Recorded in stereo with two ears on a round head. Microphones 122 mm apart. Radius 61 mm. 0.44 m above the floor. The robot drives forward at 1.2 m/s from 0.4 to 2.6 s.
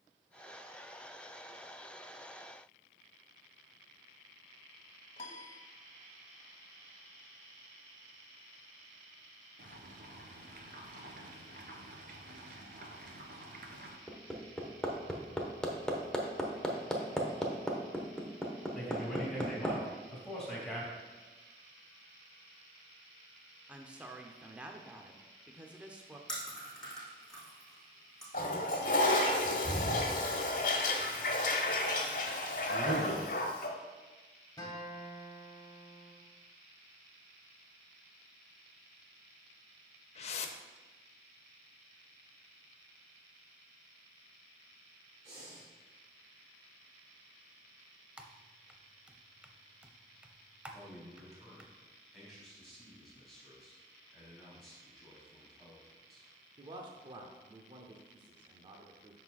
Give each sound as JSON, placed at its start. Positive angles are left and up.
{"t": 5.2, "sound": "a piano", "side_deg": 45, "distance_m": 1.0}
{"t": 9.6, "sound": "boiling", "side_deg": -70, "distance_m": 1.4}
{"t": 14.1, "sound": "hammering", "side_deg": 5, "distance_m": 1.0}
{"t": 18.7, "sound": "a man speaking", "side_deg": 5, "distance_m": 2.5}
{"t": 23.7, "sound": "a woman speaking", "side_deg": -10, "distance_m": 0.8}
{"t": 26.3, "sound": "chewing", "side_deg": 5, "distance_m": 4.0}
{"t": 28.3, "sound": "a toilet flushing", "side_deg": 65, "distance_m": 1.2}
{"t": 32.7, "sound": "a man speaking", "side_deg": -10, "distance_m": 3.5}
{"t": 34.6, "sound": "a guitar", "side_deg": 30, "distance_m": 1.9}
{"t": 40.1, "sound": "a whoosh", "side_deg": 50, "distance_m": 0.6}
{"t": 45.2, "sound": "breathing", "side_deg": -25, "distance_m": 4.0}
{"t": 48.2, "sound": "typing on a keyboard", "side_deg": -10, "distance_m": 0.7}
{"t": 50.7, "sound": "a man speaking", "side_deg": 5, "distance_m": 3.5}
{"t": 56.6, "sound": "a man speaking", "side_deg": -30, "distance_m": 0.8}